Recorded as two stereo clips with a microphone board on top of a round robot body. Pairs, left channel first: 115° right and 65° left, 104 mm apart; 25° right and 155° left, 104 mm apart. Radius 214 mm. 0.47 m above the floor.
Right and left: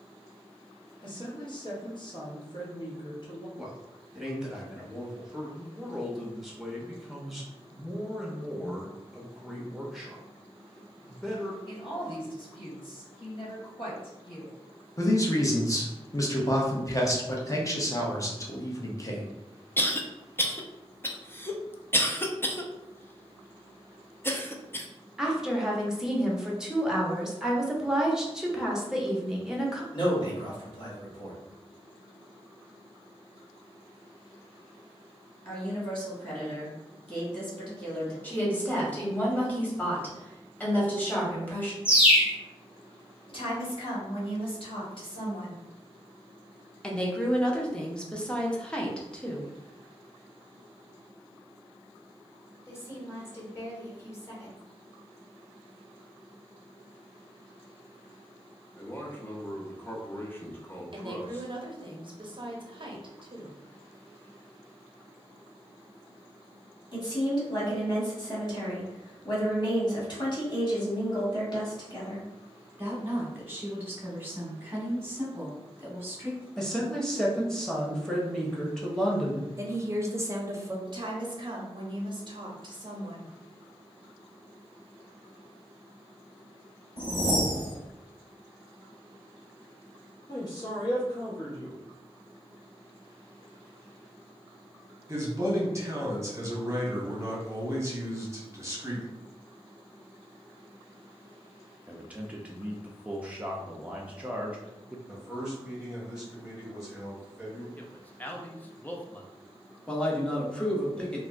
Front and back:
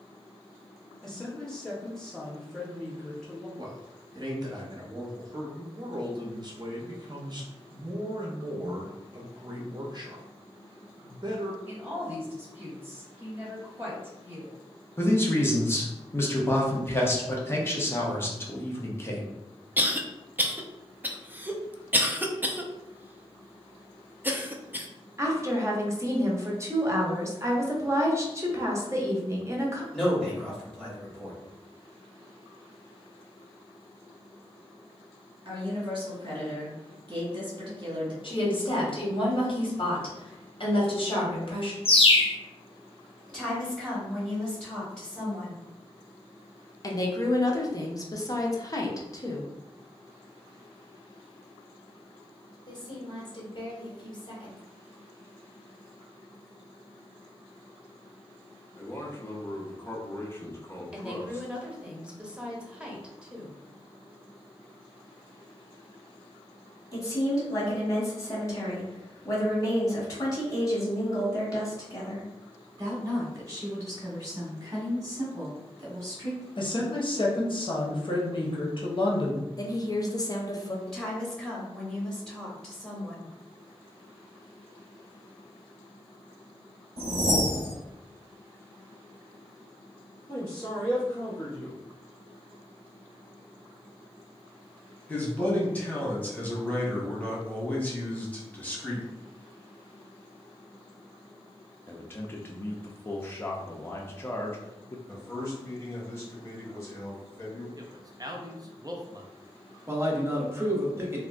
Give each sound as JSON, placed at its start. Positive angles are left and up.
{"t": 1.0, "sound": "a woman speaking", "azimuth_deg": -105, "distance_m": 1.4}
{"t": 3.6, "sound": "a man speaking", "azimuth_deg": 150, "distance_m": 1.1}
{"t": 5.6, "sound": "a man speaking", "azimuth_deg": 155, "distance_m": 0.8}
{"t": 11.6, "sound": "a woman speaking", "azimuth_deg": -125, "distance_m": 1.5}
{"t": 15.0, "sound": "a man speaking", "azimuth_deg": -75, "distance_m": 1.0}
{"t": 19.8, "sound": "a cough", "azimuth_deg": -150, "distance_m": 0.7}
{"t": 25.2, "sound": "a woman speaking", "azimuth_deg": 145, "distance_m": 0.9}
{"t": 29.9, "sound": "a man speaking", "azimuth_deg": -100, "distance_m": 1.7}
{"t": 35.5, "sound": "a woman speaking", "azimuth_deg": 180, "distance_m": 1.7}
{"t": 38.2, "sound": "a woman speaking", "azimuth_deg": -40, "distance_m": 1.4}
{"t": 41.9, "sound": "a bird", "azimuth_deg": -10, "distance_m": 0.8}
{"t": 43.3, "sound": "a woman speaking", "azimuth_deg": -100, "distance_m": 1.8}
{"t": 46.8, "sound": "a woman speaking", "azimuth_deg": -40, "distance_m": 0.9}
{"t": 52.6, "sound": "a woman speaking", "azimuth_deg": -55, "distance_m": 1.4}
{"t": 58.8, "sound": "a man speaking", "azimuth_deg": -60, "distance_m": 1.0}
{"t": 60.9, "sound": "a woman speaking", "azimuth_deg": 80, "distance_m": 0.9}
{"t": 66.9, "sound": "a woman speaking", "azimuth_deg": -75, "distance_m": 1.7}
{"t": 72.8, "sound": "a woman speaking", "azimuth_deg": 125, "distance_m": 1.3}
{"t": 76.6, "sound": "a woman speaking", "azimuth_deg": -30, "distance_m": 1.1}
{"t": 79.6, "sound": "a woman speaking", "azimuth_deg": 15, "distance_m": 0.8}
{"t": 80.9, "sound": "a woman speaking", "azimuth_deg": 60, "distance_m": 0.9}
{"t": 87.0, "sound": "a whoosh", "azimuth_deg": -170, "distance_m": 0.6}
{"t": 90.3, "sound": "a man speaking", "azimuth_deg": -85, "distance_m": 1.3}
{"t": 95.1, "sound": "a man speaking", "azimuth_deg": 40, "distance_m": 1.2}
{"t": 101.9, "sound": "a man speaking", "azimuth_deg": 5, "distance_m": 0.7}
{"t": 105.1, "sound": "a man speaking", "azimuth_deg": -5, "distance_m": 1.4}
{"t": 107.8, "sound": "a man speaking", "azimuth_deg": 180, "distance_m": 0.8}
{"t": 109.9, "sound": "a man speaking", "azimuth_deg": 180, "distance_m": 0.9}